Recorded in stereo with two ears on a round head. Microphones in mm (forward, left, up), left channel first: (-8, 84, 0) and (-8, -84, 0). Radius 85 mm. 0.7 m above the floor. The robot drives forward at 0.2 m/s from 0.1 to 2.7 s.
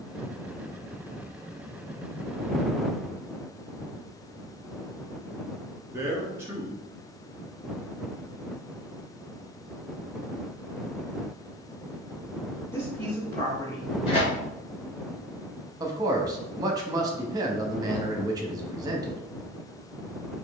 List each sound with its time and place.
5.9 s a man speaking: 15° right (ahead or behind), 0.8 m
12.7 s a woman speaking: 15° left (ahead or behind), 0.8 m
14.1 s tearing paper: 30° left (ahead or behind), 1.6 m
15.8 s a man speaking: 20° right (ahead or behind), 0.6 m